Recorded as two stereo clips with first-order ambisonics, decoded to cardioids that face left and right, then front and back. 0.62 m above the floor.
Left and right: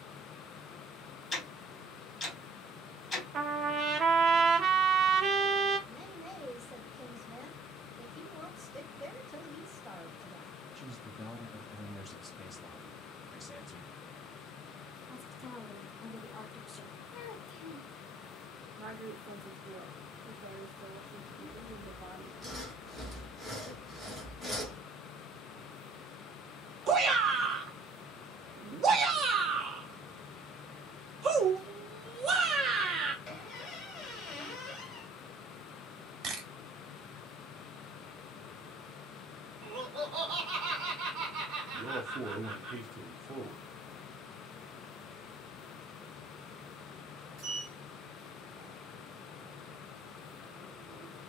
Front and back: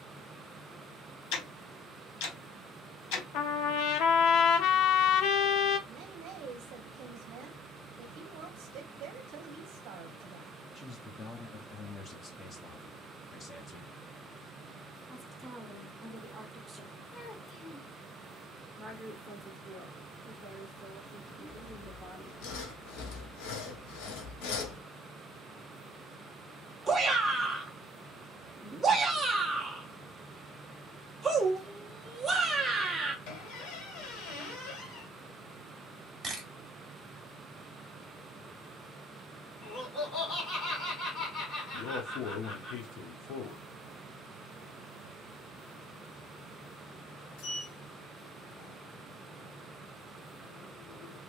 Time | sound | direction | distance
1.3 | ticking | 5° left | 2.5 m
3.3 | a trumpet | 30° right | 0.6 m
5.9 | a woman speaking | 175° right | 0.8 m
10.8 | a man speaking | 25° left | 0.8 m
15.1 | a woman speaking | 155° left | 0.9 m
17.1 | a child speaking | 60° left | 1.0 m
18.8 | a woman speaking | 90° right | 1.7 m
21.5 | sawing | 10° right | 1.2 m
26.9 | a shout | 110° right | 0.6 m
33.2 | a squeak | 20° left | 1.8 m
36.2 | a camera shutter | 115° right | 1.4 m
39.6 | laughter | 65° right | 1.9 m
41.7 | a man speaking | 30° right | 1.0 m
47.4 | a sliding door | 35° right | 1.8 m